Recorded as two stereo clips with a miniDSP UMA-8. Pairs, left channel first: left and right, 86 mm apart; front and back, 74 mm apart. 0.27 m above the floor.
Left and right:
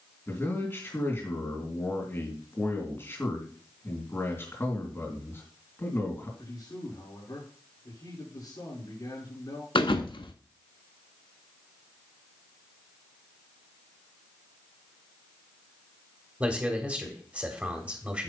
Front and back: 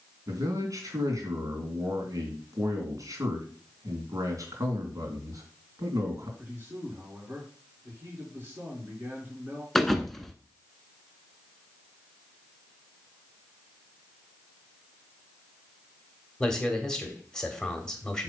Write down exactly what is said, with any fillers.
The village treasurer wore a foiled shirt and brass collar buttons, but no collar. Pretty soon, however, the heat of the sun began to melt. Let's hear the history, said Franz, motioning.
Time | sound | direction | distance
0.3 | a man speaking | 150° left | 2.5 m
6.4 | a man speaking | 125° left | 4.5 m
9.8 | a thud | 85° left | 0.8 m
16.4 | a man speaking | 60° right | 1.5 m